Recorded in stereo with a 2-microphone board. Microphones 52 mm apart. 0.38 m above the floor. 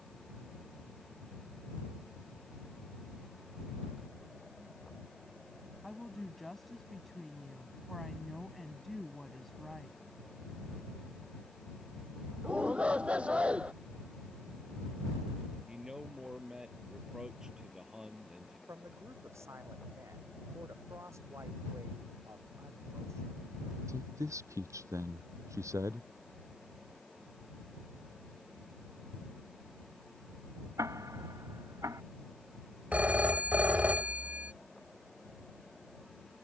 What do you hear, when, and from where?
5.8 s a woman speaking: 5° left (ahead or behind)
12.4 s a shout: 25° right (ahead or behind)
15.7 s a man speaking: 15° right (ahead or behind)
18.7 s a man speaking: 65° right (ahead or behind)
23.9 s a man speaking: 80° right
30.8 s ticking: 90° right
32.9 s a phone ringing: 30° right (ahead or behind)